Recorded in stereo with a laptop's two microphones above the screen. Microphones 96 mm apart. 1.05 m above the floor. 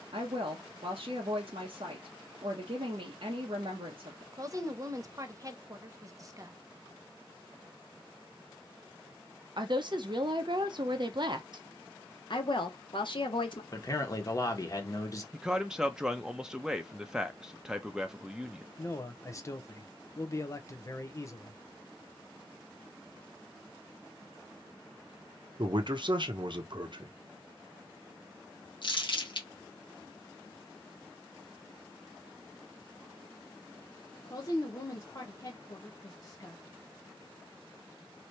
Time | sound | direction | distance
0.1 | a woman speaking | 70° right (ahead or behind) | 0.8 m
4.3 | a woman speaking | 35° right (ahead or behind) | 0.9 m
9.6 | a woman speaking | 50° right (ahead or behind) | 0.7 m
12.3 | a woman speaking | 55° left (ahead or behind) | 1.0 m
13.7 | a man speaking | 35° left (ahead or behind) | 1.2 m
15.3 | a man speaking | 5° right (ahead or behind) | 0.6 m
18.8 | a man speaking | 30° left (ahead or behind) | 0.6 m
25.6 | a man speaking | 55° right (ahead or behind) | 0.8 m
28.8 | crumpling | 55° left (ahead or behind) | 1.1 m
34.3 | a woman speaking | 35° left (ahead or behind) | 0.7 m